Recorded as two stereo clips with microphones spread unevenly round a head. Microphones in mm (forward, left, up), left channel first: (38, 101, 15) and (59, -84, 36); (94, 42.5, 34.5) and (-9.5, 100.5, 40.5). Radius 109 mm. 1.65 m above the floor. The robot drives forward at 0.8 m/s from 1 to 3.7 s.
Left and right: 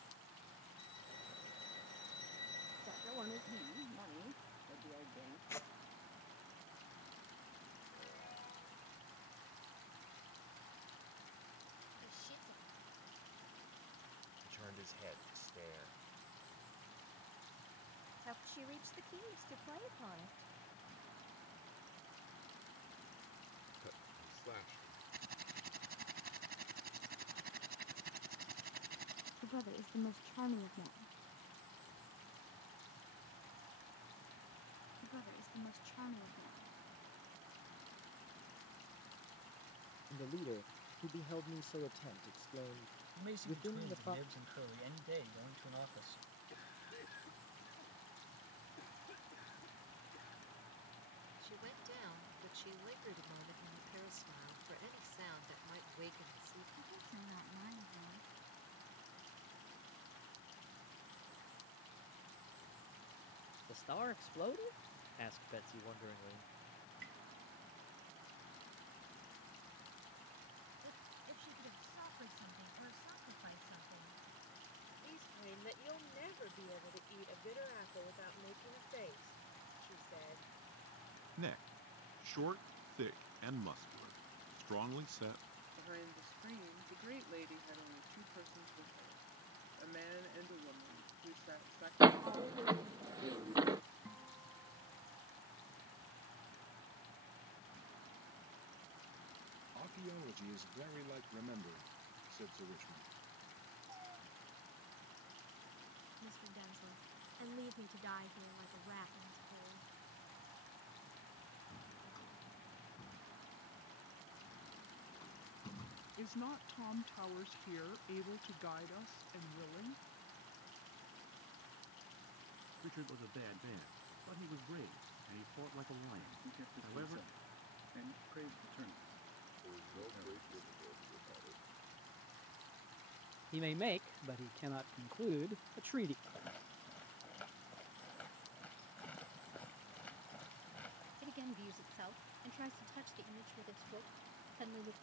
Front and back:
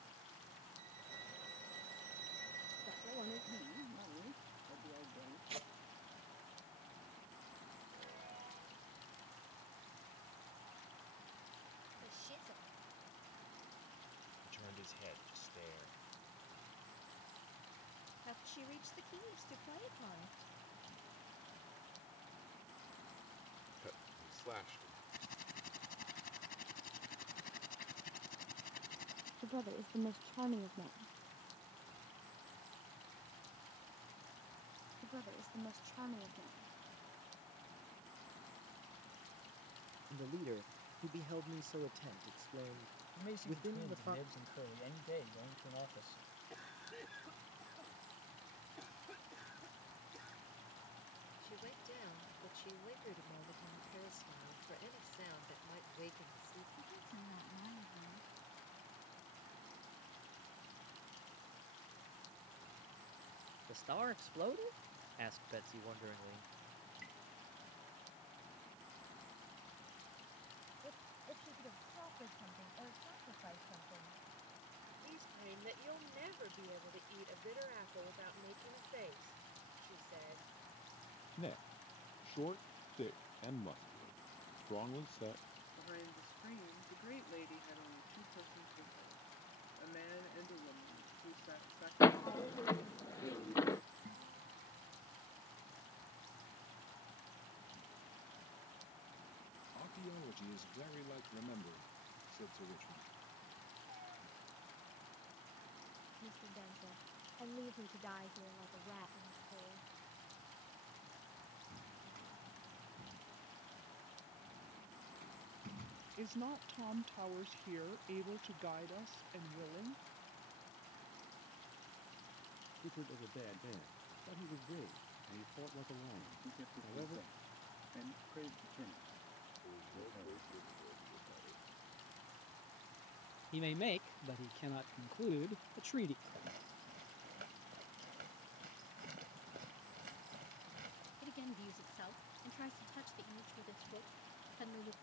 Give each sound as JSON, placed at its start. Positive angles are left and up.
{"t": 0.8, "sound": "a violin", "azimuth_deg": 165}
{"t": 2.9, "sound": "a man speaking", "azimuth_deg": -155}
{"t": 5.5, "sound": "tearing paper", "azimuth_deg": 180}
{"t": 7.9, "sound": "a chime", "azimuth_deg": 150}
{"t": 12.0, "sound": "a woman speaking", "azimuth_deg": 135}
{"t": 14.4, "sound": "a man speaking", "azimuth_deg": -10}
{"t": 18.2, "sound": "a woman speaking", "azimuth_deg": -5}
{"t": 23.8, "sound": "a man speaking", "azimuth_deg": 65}
{"t": 25.1, "sound": "typing on a keyboard", "azimuth_deg": -45}
{"t": 29.4, "sound": "a woman speaking", "azimuth_deg": 100}
{"t": 35.0, "sound": "a woman speaking", "azimuth_deg": 90}
{"t": 40.1, "sound": "a man speaking", "azimuth_deg": 165}
{"t": 43.2, "sound": "a man speaking", "azimuth_deg": -65}
{"t": 46.5, "sound": "a cough", "azimuth_deg": 60}
{"t": 51.4, "sound": "a woman speaking", "azimuth_deg": -65}
{"t": 56.8, "sound": "a woman speaking", "azimuth_deg": -55}
{"t": 63.7, "sound": "a man speaking", "azimuth_deg": 150}
{"t": 67.0, "sound": "tapping", "azimuth_deg": -120}
{"t": 70.8, "sound": "a woman speaking", "azimuth_deg": -115}
{"t": 75.0, "sound": "a woman speaking", "azimuth_deg": 155}
{"t": 81.4, "sound": "a man speaking", "azimuth_deg": -95}
{"t": 85.8, "sound": "a woman speaking", "azimuth_deg": -45}
{"t": 92.0, "sound": "a door slam", "azimuth_deg": -75}
{"t": 94.0, "sound": "a guitar", "azimuth_deg": -170}
{"t": 99.8, "sound": "a man speaking", "azimuth_deg": -45}
{"t": 103.9, "sound": "a cat meowing", "azimuth_deg": -155}
{"t": 106.2, "sound": "a woman speaking", "azimuth_deg": -120}
{"t": 111.7, "sound": "a drawer", "azimuth_deg": 170}
{"t": 116.2, "sound": "a woman speaking", "azimuth_deg": 125}
{"t": 122.8, "sound": "a man speaking", "azimuth_deg": -85}
{"t": 126.2, "sound": "a man speaking", "azimuth_deg": -125}
{"t": 129.6, "sound": "a man speaking", "azimuth_deg": -15}
{"t": 133.5, "sound": "a man speaking", "azimuth_deg": -5}
{"t": 136.2, "sound": "a rattle", "azimuth_deg": -175}
{"t": 141.2, "sound": "a woman speaking", "azimuth_deg": -35}